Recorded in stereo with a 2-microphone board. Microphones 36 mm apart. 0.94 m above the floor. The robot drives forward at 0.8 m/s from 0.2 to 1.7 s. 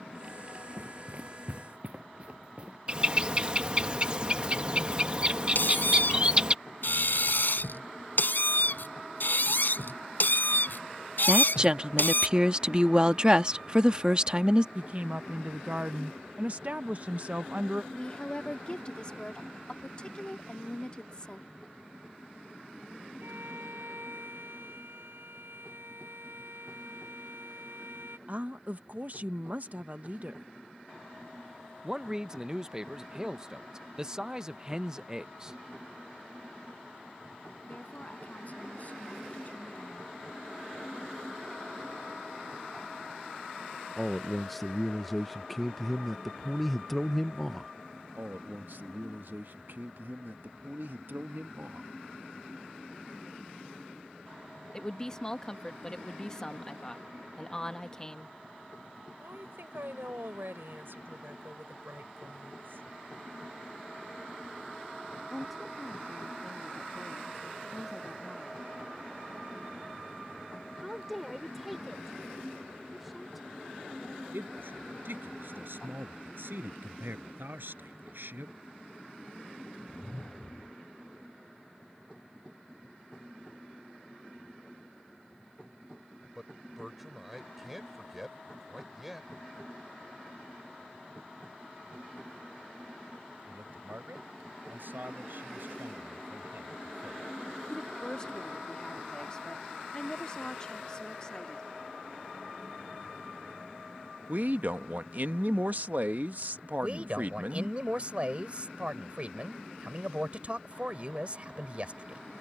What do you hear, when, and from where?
0.8 s running footsteps: 60° right (ahead or behind); by 2.8 s 30° right (ahead or behind)
2.9 s a bird: 30° right (ahead or behind)
5.5 s a squeak: 60° left (ahead or behind)
11.3 s a woman speaking: 25° right (ahead or behind)
14.8 s a woman speaking: 40° right (ahead or behind)
17.9 s a woman speaking: 25° left (ahead or behind)
23.2 s a violin: 85° right
28.3 s a woman speaking: 45° right (ahead or behind)
31.8 s a man speaking: 20° right (ahead or behind)
37.7 s a woman speaking: 45° left (ahead or behind)
44.0 s a man speaking: 5° left (ahead or behind)
48.1 s a man speaking: 65° right (ahead or behind)
54.7 s a woman speaking: 20° left (ahead or behind)
59.2 s a woman speaking: 75° right (ahead or behind)
65.3 s a woman speaking: centre (ahead or behind)
70.8 s a woman speaking: 5° right (ahead or behind)
74.3 s a man speaking: 70° right (ahead or behind)
79.8 s a whoosh: 20° left (ahead or behind)
86.3 s a man speaking: 5° right (ahead or behind)
93.5 s a man speaking: 65° right (ahead or behind)
97.7 s a woman speaking: 20° left (ahead or behind)
104.3 s a man speaking: 50° right (ahead or behind)
106.8 s a man speaking: 35° right (ahead or behind)